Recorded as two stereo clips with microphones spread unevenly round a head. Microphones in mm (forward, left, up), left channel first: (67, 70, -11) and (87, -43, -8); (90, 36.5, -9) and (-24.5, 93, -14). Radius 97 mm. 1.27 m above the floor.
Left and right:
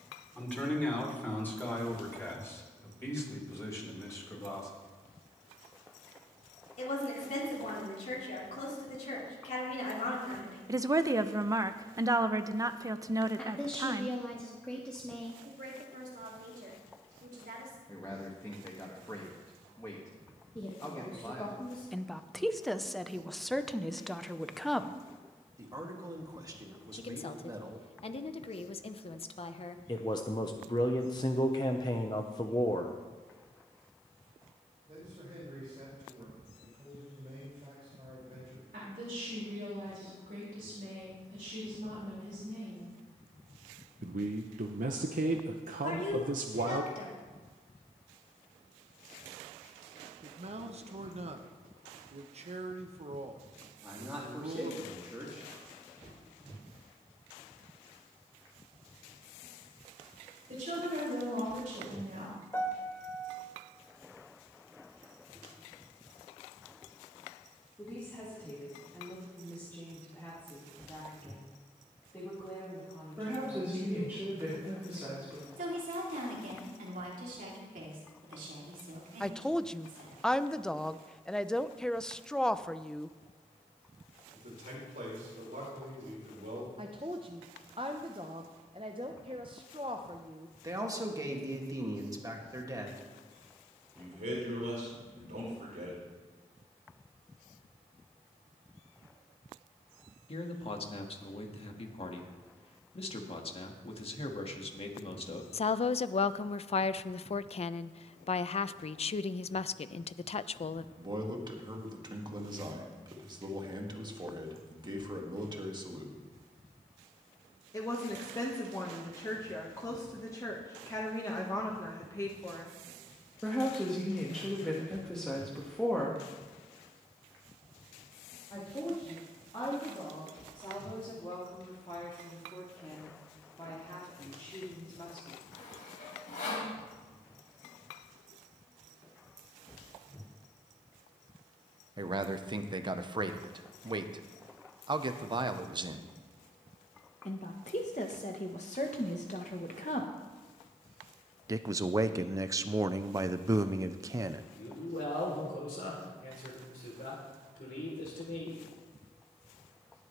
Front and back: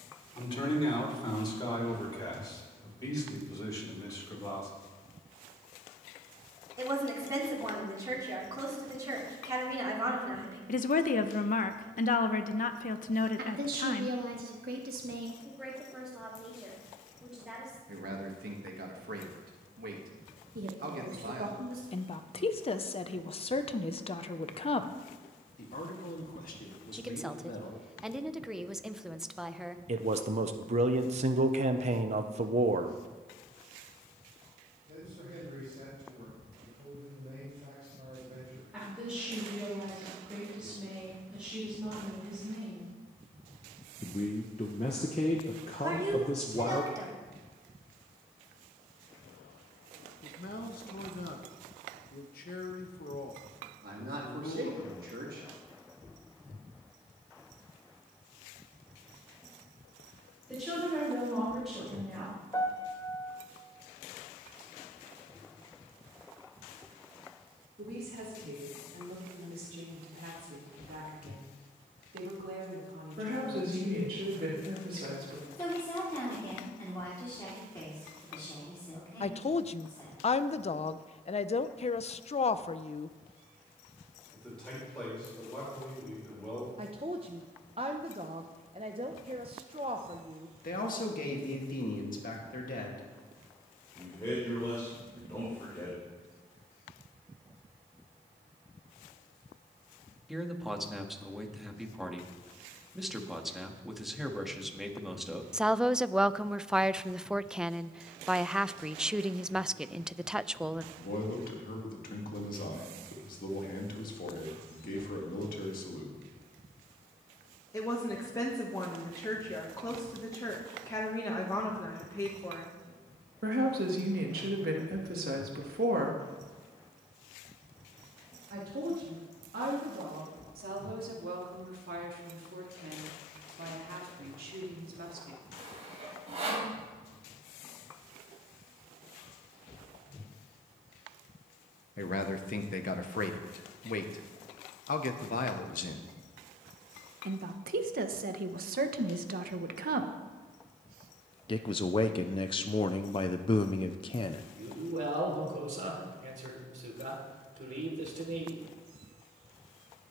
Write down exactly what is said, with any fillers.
On turning out, found sky overcast, a beastly position in Miss Scribazzi. It was an expensive one in the churchyard, close to the church. Katerina Ivanovna. It is worthy of remark, and Oliver did not fail to note it at the time. This she realized with great dismay. The break at first off nature, which is that is... They rather think they got afraid. Wait, I'll get the file. And Baptista said he was certain his daughter would come. The article in question was she consulted, and in a degree was influenced by her. It was the most brilliant single campaign of the war. She realized with great dismay that she does not know his name. Did we domesticate a cub of this wild? The canal's going up with charity for all. I'm not forsaken, church. The children are no longer children now. Louise hesitated and looked from Miss Jane to Patsy and back again. They were glaring upon each other. Perhaps his union should have been emphasized. So he sat down again and wiped his shaggy face with a shaggy silk. I told you, I'm the dog, and I don't care a straw for you. The tight place, but luckily we could well. I told you, I'm the dog, and I don't care a straw for you. They also gave the Athenians back their dead. You had your lesson, don't forget it. Here the Podsnaps await the happy party. Mister Podsnap, with his hairbrushes, made the most of. Salvos of welcome were fired from the fort cannon by a half-breed shooting his musket into the touch-hole. The boy looked at her with a twinkle in his eye, put his little hand to his forehead, and gave her a military salute. It was an expensive one in the churchyard, close to the church. Katerina Ivanovna had paid for it. Perhaps his union should have been emphasized before. I told you. Out of the dog, salvos of welcome were fired from the fort cannon by a half-breed shooting his musket. I rather think they got afraid of it. Wait, I'll get the vial it was in. And Baptista said he was certain his daughter would come. Dick was awakened next morning by the booming of cannon. You well, Hokosa, answered Suga, to leave this to me.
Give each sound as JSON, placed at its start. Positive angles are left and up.
{"t": 0.3, "sound": "a man speaking", "azimuth_deg": 20, "distance_m": 3.5}
{"t": 6.8, "sound": "a woman speaking", "azimuth_deg": 90, "distance_m": 4.0}
{"t": 10.7, "sound": "a woman speaking", "azimuth_deg": -20, "distance_m": 0.6}
{"t": 13.4, "sound": "a woman speaking", "azimuth_deg": -175, "distance_m": 1.6}
{"t": 15.4, "sound": "a woman speaking", "azimuth_deg": -120, "distance_m": 2.5}
{"t": 17.9, "sound": "a man speaking", "azimuth_deg": 175, "distance_m": 1.7}
{"t": 20.6, "sound": "a woman speaking", "azimuth_deg": 170, "distance_m": 1.5}
{"t": 21.9, "sound": "a woman speaking", "azimuth_deg": 10, "distance_m": 0.8}
{"t": 25.6, "sound": "a man speaking", "azimuth_deg": -20, "distance_m": 2.0}
{"t": 26.9, "sound": "a woman speaking", "azimuth_deg": 70, "distance_m": 0.9}
{"t": 29.9, "sound": "a man speaking", "azimuth_deg": 155, "distance_m": 0.8}
{"t": 34.9, "sound": "a man speaking", "azimuth_deg": -145, "distance_m": 5.5}
{"t": 38.7, "sound": "a woman speaking", "azimuth_deg": -120, "distance_m": 5.0}
{"t": 44.0, "sound": "a man speaking", "azimuth_deg": -85, "distance_m": 0.7}
{"t": 45.8, "sound": "a woman speaking", "azimuth_deg": 90, "distance_m": 3.5}
{"t": 50.2, "sound": "a man speaking", "azimuth_deg": -50, "distance_m": 0.9}
{"t": 53.8, "sound": "a man speaking", "azimuth_deg": -165, "distance_m": 2.5}
{"t": 60.5, "sound": "a woman speaking", "azimuth_deg": -115, "distance_m": 5.5}
{"t": 62.5, "sound": "a piano", "azimuth_deg": 35, "distance_m": 2.0}
{"t": 67.8, "sound": "a woman speaking", "azimuth_deg": 180, "distance_m": 4.0}
{"t": 73.2, "sound": "a woman speaking", "azimuth_deg": -160, "distance_m": 3.5}
{"t": 75.6, "sound": "a woman speaking", "azimuth_deg": -100, "distance_m": 3.0}
{"t": 79.2, "sound": "a woman speaking", "azimuth_deg": 15, "distance_m": 0.5}
{"t": 84.3, "sound": "a man speaking", "azimuth_deg": -110, "distance_m": 5.0}
{"t": 86.8, "sound": "a woman speaking", "azimuth_deg": -145, "distance_m": 0.8}
{"t": 90.6, "sound": "a man speaking", "azimuth_deg": -20, "distance_m": 2.0}
{"t": 94.0, "sound": "a man speaking", "azimuth_deg": -100, "distance_m": 5.0}
{"t": 100.3, "sound": "a man speaking", "azimuth_deg": 65, "distance_m": 1.8}
{"t": 105.5, "sound": "a woman speaking", "azimuth_deg": 70, "distance_m": 0.5}
{"t": 111.0, "sound": "a man speaking", "azimuth_deg": -30, "distance_m": 2.0}
{"t": 117.7, "sound": "a woman speaking", "azimuth_deg": 40, "distance_m": 1.5}
{"t": 123.4, "sound": "a woman speaking", "azimuth_deg": -175, "distance_m": 1.5}
{"t": 128.5, "sound": "a woman speaking", "azimuth_deg": 165, "distance_m": 1.9}
{"t": 130.6, "sound": "a woman speaking", "azimuth_deg": 170, "distance_m": 2.5}
{"t": 135.5, "sound": "sawing", "azimuth_deg": 115, "distance_m": 3.0}
{"t": 142.0, "sound": "a man speaking", "azimuth_deg": -35, "distance_m": 0.9}
{"t": 147.2, "sound": "a woman speaking", "azimuth_deg": 155, "distance_m": 0.9}
{"t": 151.5, "sound": "a man speaking", "azimuth_deg": -40, "distance_m": 0.5}
{"t": 154.6, "sound": "a man speaking", "azimuth_deg": 130, "distance_m": 3.5}